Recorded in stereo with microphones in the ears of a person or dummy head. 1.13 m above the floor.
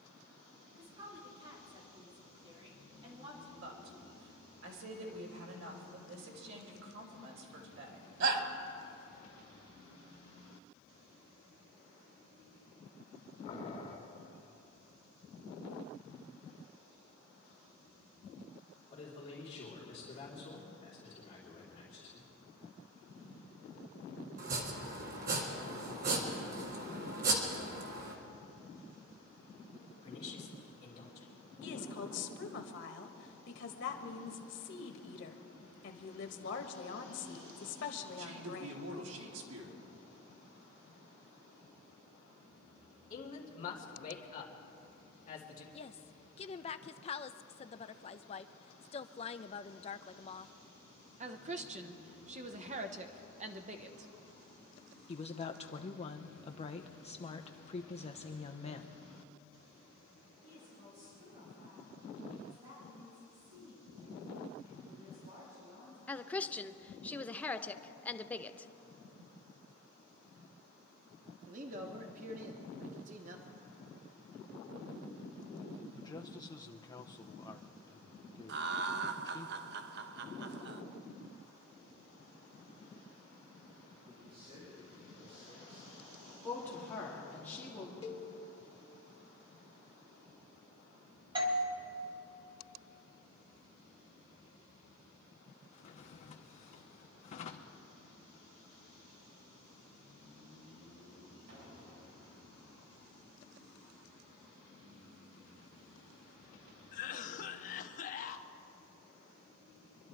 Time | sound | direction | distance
0.8 | a woman speaking | 35° right (ahead or behind) | 2.5 m
3.6 | a woman speaking | 80° right | 3 m
8.2 | a shout | 65° right (ahead or behind) | 2.5 m
13.4 | boiling | 30° left (ahead or behind) | 3 m
18.9 | a man speaking | 25° left (ahead or behind) | 3.5 m
24.4 | chopping | 55° right (ahead or behind) | 1.8 m
30.0 | a woman speaking | 25° left (ahead or behind) | 2.5 m
31.6 | a woman speaking | 65° left (ahead or behind) | 1.6 m
38.2 | a man speaking | 85° right | 2.5 m
43.1 | a man speaking | 35° left (ahead or behind) | 2.0 m
45.7 | a woman speaking | 30° left (ahead or behind) | 0.6 m
51.2 | a woman speaking | 35° right (ahead or behind) | 0.8 m
55.1 | a woman speaking | 25° left (ahead or behind) | 0.8 m
60.4 | a woman speaking | 45° right (ahead or behind) | 4.5 m
66.1 | a woman speaking | 15° left (ahead or behind) | 0.7 m
71.5 | a man speaking | 35° right (ahead or behind) | 0.8 m
75.9 | a man speaking | 15° left (ahead or behind) | 0.8 m
78.5 | laughter | 45° right (ahead or behind) | 0.5 m
84.0 | a man speaking | 65° right (ahead or behind) | 4.5 m
86.4 | a woman speaking | 5° left (ahead or behind) | 2.0 m
88.0 | a cowbell | 25° left (ahead or behind) | 1.0 m
91.3 | a doorbell | 30° right (ahead or behind) | 1.0 m
95.7 | a drawer | 30° left (ahead or behind) | 0.9 m
101.5 | an explosion | 60° right (ahead or behind) | 6 m
106.9 | a cough | 40° left (ahead or behind) | 0.8 m